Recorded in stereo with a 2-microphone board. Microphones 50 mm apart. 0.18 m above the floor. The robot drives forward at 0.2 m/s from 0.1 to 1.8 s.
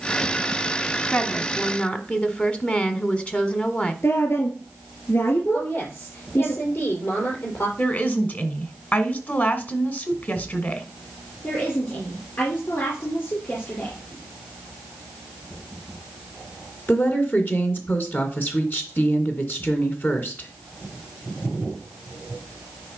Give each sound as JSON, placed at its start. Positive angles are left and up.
{"t": 1.1, "sound": "a woman speaking", "side_deg": 30, "distance_m": 1.4}
{"t": 4.0, "sound": "a woman speaking", "side_deg": 60, "distance_m": 3.0}
{"t": 5.5, "sound": "a woman speaking", "side_deg": 65, "distance_m": 6.0}
{"t": 7.8, "sound": "a woman speaking", "side_deg": 35, "distance_m": 1.6}
{"t": 11.4, "sound": "a woman speaking", "side_deg": 50, "distance_m": 4.0}
{"t": 16.9, "sound": "a woman speaking", "side_deg": 40, "distance_m": 2.0}